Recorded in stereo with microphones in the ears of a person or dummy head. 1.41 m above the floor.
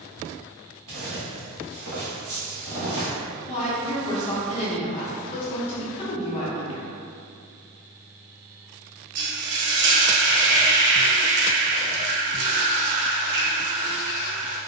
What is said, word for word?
Why, you're worse off than any of us. What's going to become of you, I wonder?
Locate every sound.
0.9 s footsteps: 30° right (ahead or behind), 1.8 m; by 3.1 s 20° right (ahead or behind), 1.5 m
3.5 s a woman speaking: 40° left (ahead or behind), 0.7 m
9.2 s frying: 70° right (ahead or behind), 0.8 m